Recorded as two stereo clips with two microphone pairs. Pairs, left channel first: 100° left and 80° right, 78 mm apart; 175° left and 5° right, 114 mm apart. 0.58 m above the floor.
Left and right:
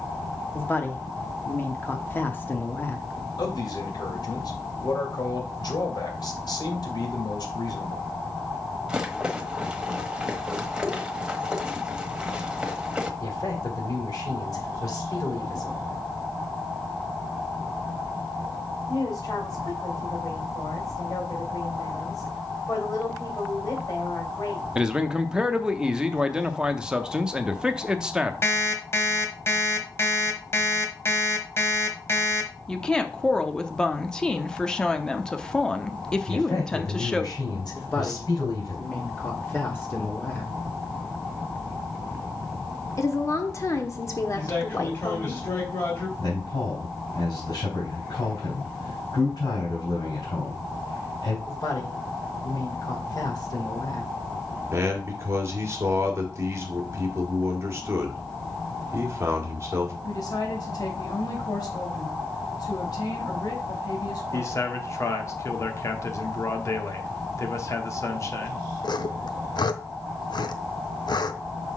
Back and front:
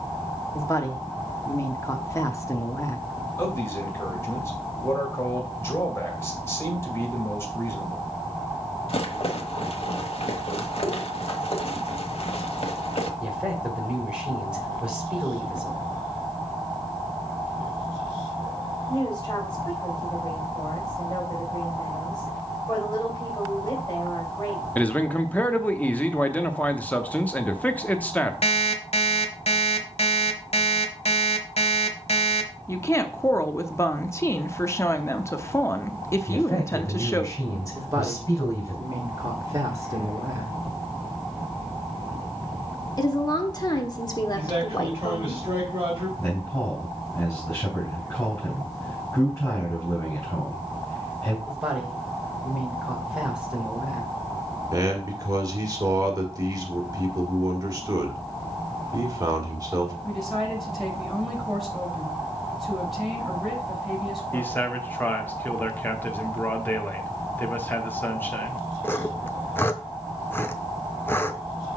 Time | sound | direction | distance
0.5 | a woman speaking | 145° left | 0.9 m
3.4 | a man speaking | 115° left | 2.5 m
8.9 | a rattle | 155° right | 1.0 m
13.2 | a man speaking | 80° left | 2.5 m
18.9 | a woman speaking | 120° left | 3 m
24.8 | a man speaking | 140° right | 0.8 m
28.4 | an alarm clock | 155° left | 1.2 m
32.7 | a woman speaking | 175° left | 0.7 m
36.3 | a man speaking | 120° left | 3 m
37.8 | a woman speaking | 50° left | 1.5 m
43.0 | a woman speaking | 135° left | 1.2 m
44.4 | a man speaking | 65° left | 2.5 m
46.2 | a man speaking | 115° left | 3.5 m
51.5 | a woman speaking | 80° left | 2.5 m
54.7 | a man speaking | 45° right | 1.7 m
60.0 | a woman speaking | 85° left | 3 m
64.3 | a man speaking | 115° left | 1.3 m
68.8 | sawing | 110° left | 0.5 m